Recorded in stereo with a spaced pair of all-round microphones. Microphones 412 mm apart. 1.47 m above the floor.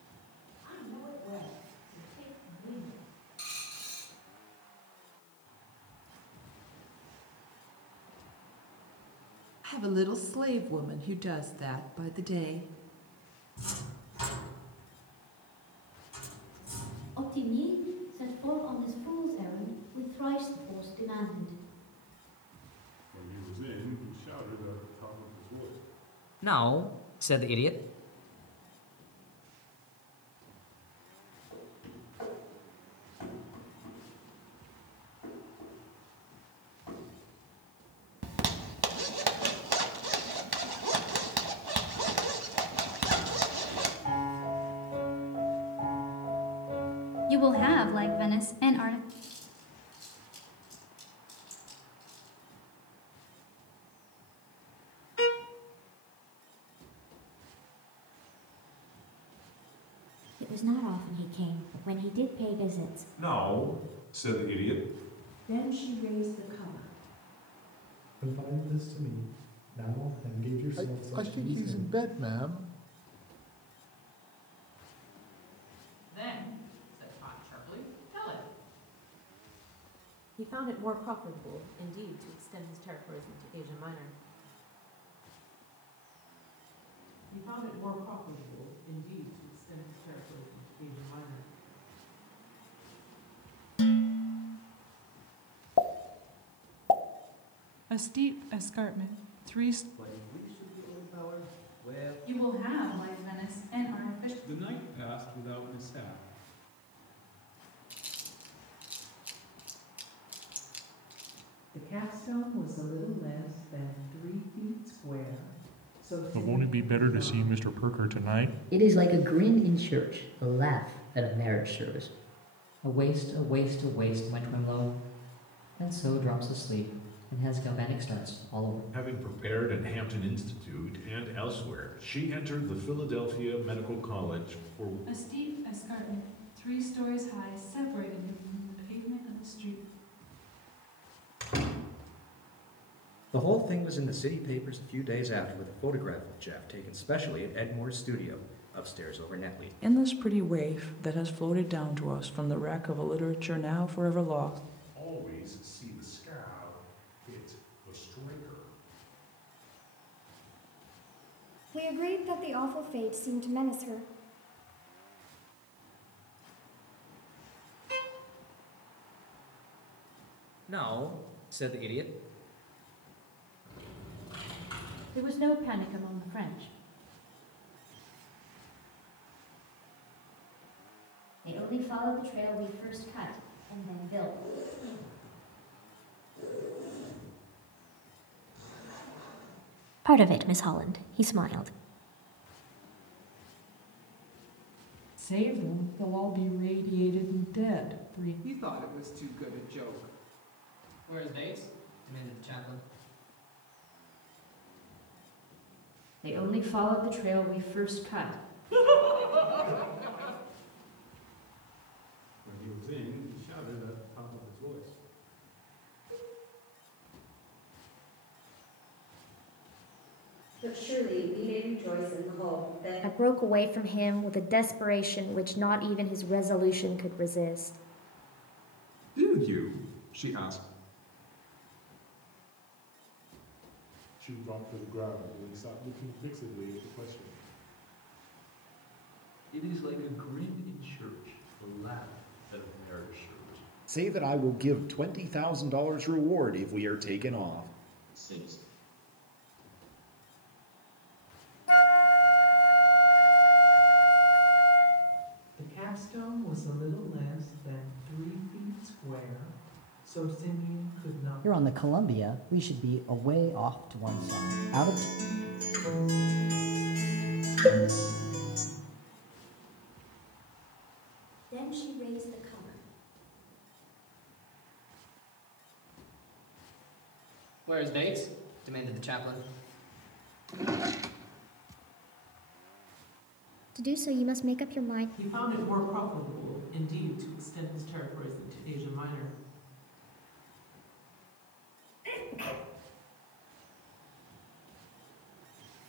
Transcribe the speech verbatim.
I have a little slave woman who does that by the day. Octigny set forth on his fool's errand with thrice the force demanded. When he was in, he shouted at the top of his voice. "Now," said the idiot, you will have, like Venice and Art. It was not often he came, but when he did pay visits. "No," said the idiot. Then she raised the cover. "Confide this to me now and give yourself I, such I think reason. He's in bed, ma'am." He found it more profitable, indeed, to extend his territories into Asia Minor. He found it more profitable, indeed, to extend his territories into Asia Minor. A steep escarpment, three. Well, you will have, like Venice and artificial. The night passed without mishap. The capstone was a little less than three feet square. So but won't it be better to see Mister Perker tonight? It is like a grin in church, a laugh at a marriage service. A waste, a waste, a waste, my Twimlow. And so drops asleep and has galvanic starts all over. Having prepared at Hampton Institute and elsewhere, she entered the Philadelphia Medical College for a steep escarpment, three stories high, separated him from the pavement of the street. The whole thing was in the city papers a few days after with a photograph of Jeff taken specially at Ed Moore's studio, upstairs over Netley. In this pretty waif that has floated down to us from the wreck of a literature now forever lost. Always see the scab hit the striker. We agreed that the awful fate seemed to menace her. "No," said the idiot. There was no panic among the French. They only followed the trail we first cut and then built. Part of it, Miss Holland. He smiled. "Save them, they'll all be radiated and dead." He thought it was too good a joke. "Where's Bates?" demanded the chaplain. They only followed the trail we first cut. When he was in, he shouted at the top of his voice. But surely we may rejoice in the hope that I broke away from him with a desperation which not even his resolution could resist. "Did you?" she asked. She dropped to the ground and he sat looking fixedly at the question. It is like a grin in church, a laugh at a marriage service. "Say that I will give twenty thousand dollars reward if we are taken off." Six. The capstone was a little less than three feet square. So Simeon could not. Here on the Columbia, we should be away off to one side. Out of. Then she raised the cover. "Where's Bates?" demanded the chaplain. "To do so, you must make up your mind." He found it more profitable, indeed, to extend his territories into Asia Minor.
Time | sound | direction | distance
0.6 | a woman speaking | 60° left (ahead or behind) | 7 m
3.4 | a dropped coin | 35° left (ahead or behind) | 5.5 m
9.6 | a woman speaking | 35° right (ahead or behind) | 0.9 m
13.6 | a cupboard door | 55° left (ahead or behind) | 8 m
17.2 | a woman speaking | 65° left (ahead or behind) | 8.5 m
23.1 | a man speaking | 40° right (ahead or behind) | 2.5 m
26.4 | a man speaking | 45° left (ahead or behind) | 0.7 m
31.5 | knocking | 85° left | 5.5 m
38.2 | a zipper | 65° right (ahead or behind) | 1.3 m
44.0 | a piano | 15° right (ahead or behind) | 2 m
47.3 | a woman speaking | 80° left | 1.2 m
49.1 | chewing | 80° left | 6 m
55.2 | a violin | 30° left (ahead or behind) | 0.6 m
60.4 | a woman speaking | 55° right (ahead or behind) | 0.8 m
63.2 | a man speaking | 85° left | 4 m
65.5 | a woman speaking | 40° left (ahead or behind) | 2.5 m
68.2 | a man speaking | 20° right (ahead or behind) | 5.5 m
70.8 | a man speaking | 10° right (ahead or behind) | 0.8 m
76.1 | a woman speaking | 65° left (ahead or behind) | 7 m
80.4 | a woman speaking | 10° right (ahead or behind) | 2.5 m
87.3 | a woman speaking | 65° left (ahead or behind) | 5 m
93.8 | dishes clattering | 50° left (ahead or behind) | 0.8 m
95.8 | a pop | 65° left (ahead or behind) | 0.7 m
97.9 | a woman speaking | 75° right (ahead or behind) | 0.6 m
100.0 | a man speaking | 50° left (ahead or behind) | 6 m
102.2 | a woman speaking | 75° left (ahead or behind) | 9 m
104.4 | a man speaking | 30° left (ahead or behind) | 4 m
107.9 | chewing | 5° right (ahead or behind) | 1.6 m
111.7 | a woman speaking | 20° left (ahead or behind) | 2.5 m
116.3 | a man speaking | 80° right | 0.8 m
118.7 | a man speaking | 25° right (ahead or behind) | 1.2 m
122.8 | a man speaking | 75° left (ahead or behind) | 1.7 m
128.9 | a man speaking | centre (ahead or behind) | 3.5 m
135.1 | a woman speaking | 70° left (ahead or behind) | 8.5 m
141.4 | a door slam | 30° right (ahead or behind) | 4 m
143.3 | a man speaking | 30° left (ahead or behind) | 1.5 m
149.8 | a woman speaking | centre (ahead or behind) | 0.9 m
154.9 | a man speaking | 20° left (ahead or behind) | 6 m
161.7 | a woman speaking | 15° right (ahead or behind) | 1.4 m
167.9 | a violin | 25° right (ahead or behind) | 1.3 m
170.7 | a man speaking | 25° right (ahead or behind) | 1.4 m
173.7 | typing on a keyboard | 10° left (ahead or behind) | 8 m
175.2 | a woman speaking | 80° right | 1.3 m
181.4 | a woman speaking | 70° left (ahead or behind) | 8 m
184.3 | a zipper | 65° left (ahead or behind) | 3 m
190.1 | a woman speaking | 65° right (ahead or behind) | 0.6 m
195.2 | a woman speaking | 65° left (ahead or behind) | 1.7 m
198.4 | a woman speaking | 35° right (ahead or behind) | 2 m
201.1 | a man speaking | 65° left (ahead or behind) | 5.5 m
206.2 | a woman speaking | 50° right (ahead or behind) | 2.5 m
208.7 | laughter | 35° right (ahead or behind) | 2.0 m
212.4 | a man speaking | 45° right (ahead or behind) | 2.5 m
216.1 | a cowbell | 70° left (ahead or behind) | 5.5 m
220.6 | a woman speaking | 20° left (ahead or behind) | 5 m
223.0 | a woman speaking | 20° left (ahead or behind) | 1.0 m
229.2 | a man speaking | 40° right (ahead or behind) | 1.6 m
234.2 | a man speaking | 10° left (ahead or behind) | 4.5 m
239.5 | a man speaking | 55° left (ahead or behind) | 4.5 m
243.9 | a man speaking | 20° right (ahead or behind) | 0.8 m
248.2 | a man speaking | 60° right (ahead or behind) | 2.5 m
251.7 | a flute | 35° left (ahead or behind) | 0.5 m
255.6 | a woman speaking | 15° left (ahead or behind) | 6.5 m
261.4 | a man speaking | 65° right (ahead or behind) | 0.5 m
264.1 | a guitar | 20° right (ahead or behind) | 4.5 m
267.6 | a cowbell | 5° right (ahead or behind) | 1.9 m
271.5 | a woman speaking | 25° left (ahead or behind) | 5.5 m
277.7 | a man speaking | 80° right | 2.5 m
280.5 | a drawer | 10° right (ahead or behind) | 0.5 m
283.8 | a woman speaking | 20° right (ahead or behind) | 0.6 m
285.2 | a woman speaking | 55° left (ahead or behind) | 8 m
292.0 | a sneeze | 20° left (ahead or behind) | 4 m